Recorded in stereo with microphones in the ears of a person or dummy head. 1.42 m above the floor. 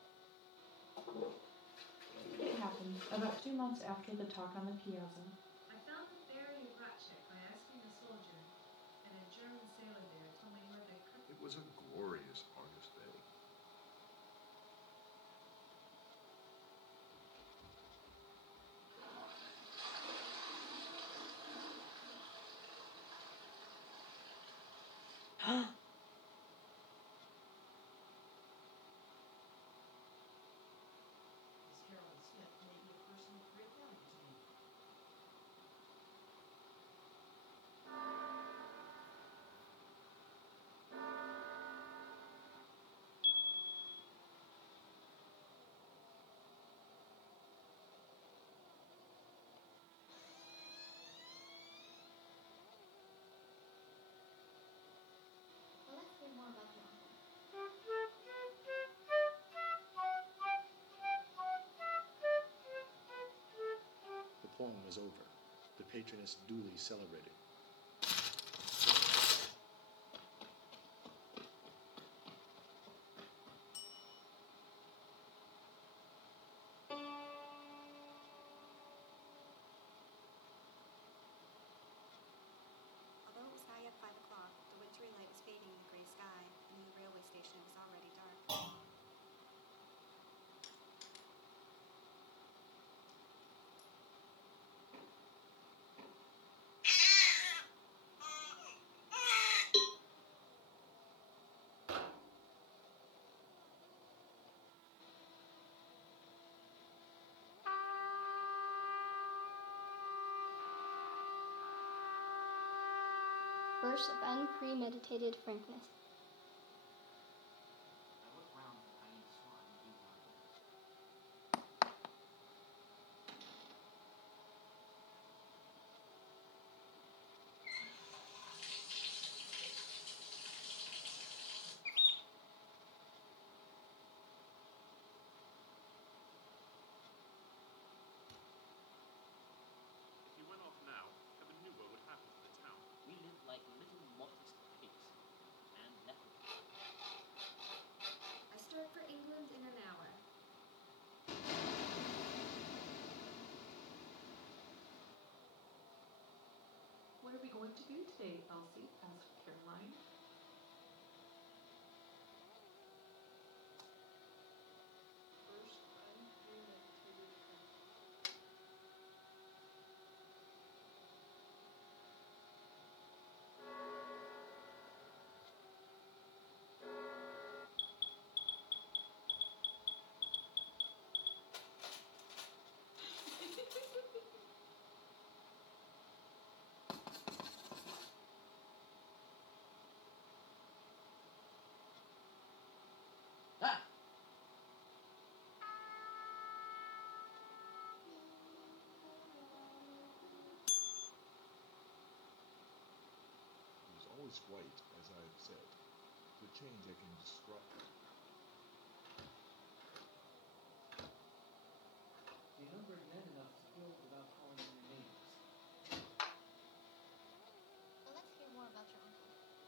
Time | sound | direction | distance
1.0 | a toilet flushing | 50° left (ahead or behind) | 1.2 m
2.4 | a woman speaking | 5° left (ahead or behind) | 2 m
5.7 | a woman speaking | 80° right | 6 m
11.3 | a man speaking | 65° left (ahead or behind) | 1.2 m
17.1 | running footsteps | 40° right (ahead or behind) | 6.5 m
18.9 | a toilet flushing | 25° right (ahead or behind) | 2.5 m
25.4 | a gasp | 15° left (ahead or behind) | 0.6 m
31.7 | a man speaking | 85° left | 4 m
37.9 | a bell | 65° right (ahead or behind) | 0.5 m
43.2 | a chime | 5° right (ahead or behind) | 0.8 m
50.1 | a squeak | 10° right (ahead or behind) | 1.2 m
55.9 | a woman speaking | 10° right (ahead or behind) | 3 m
57.5 | a flute | centre (ahead or behind) | 0.7 m
64.4 | a man speaking | 45° right (ahead or behind) | 0.6 m
68.0 | crumpling | 60° left (ahead or behind) | 1.1 m
70.1 | footsteps | 50° left (ahead or behind) | 2 m
73.7 | a bell | 75° left (ahead or behind) | 1.8 m
76.9 | a piano | 10° left (ahead or behind) | 0.7 m
83.3 | a woman speaking | 85° right | 1.0 m
88.5 | a clunk | 20° right (ahead or behind) | 3.5 m
90.6 | crushing | 85° left | 4 m
94.9 | knocking | 25° right (ahead or behind) | 7 m
96.8 | a baby crying | 50° left (ahead or behind) | 1.4 m
99.7 | a cowbell | 5° left (ahead or behind) | 0.8 m
101.9 | knocking | 75° right (ahead or behind) | 0.9 m
107.7 | a trumpet | 80° left | 0.6 m
113.8 | a woman speaking | 20° right (ahead or behind) | 0.6 m
118.2 | a man speaking | 5° right (ahead or behind) | 5 m
121.5 | a crack | 40° left (ahead or behind) | 0.6 m
123.3 | a cupboard door | 35° right (ahead or behind) | 1.0 m
127.6 | a running tap | 40° left (ahead or behind) | 2.5 m
131.8 | a bird | 20° left (ahead or behind) | 1.1 m
138.3 | a thud | 75° right (ahead or behind) | 2.5 m
140.2 | a man speaking | 75° right (ahead or behind) | 0.8 m
143.1 | a man speaking | 50° left (ahead or behind) | 1.2 m
146.4 | an alarm clock | 5° left (ahead or behind) | 7 m
148.5 | a woman speaking | 85° right | 2.5 m
151.3 | an explosion | 40° left (ahead or behind) | 0.6 m
157.2 | a woman speaking | 70° right (ahead or behind) | 1.3 m
163.8 | a splash | 15° right (ahead or behind) | 1.1 m
165.5 | a woman speaking | 70° right (ahead or behind) | 2 m
168.2 | a snare drum | 70° left (ahead or behind) | 1.2 m
173.6 | a bell | 10° left (ahead or behind) | 0.6 m
177.8 | an alarm | 75° left (ahead or behind) | 1.4 m
181.5 | cutlery clinking | 75° left (ahead or behind) | 2.0 m
183.0 | laughter | 75° left (ahead or behind) | 2 m
186.9 | writing | 25° left (ahead or behind) | 1.6 m
193.6 | a shout | 20° left (ahead or behind) | 0.5 m
195.6 | a trumpet | 60° left (ahead or behind) | 1.4 m
198.0 | singing | 65° left (ahead or behind) | 9 m
200.7 | a bell | 85° left | 0.5 m
203.9 | a man speaking | 25° right (ahead or behind) | 0.5 m
207.7 | a door slam | 65° right (ahead or behind) | 2.5 m
212.6 | a man speaking | 40° right (ahead or behind) | 1.8 m
214.6 | a microwave | 50° left (ahead or behind) | 8 m
216.2 | a clap | 40° left (ahead or behind) | 2 m
218.1 | a woman speaking | 60° left (ahead or behind) | 1.3 m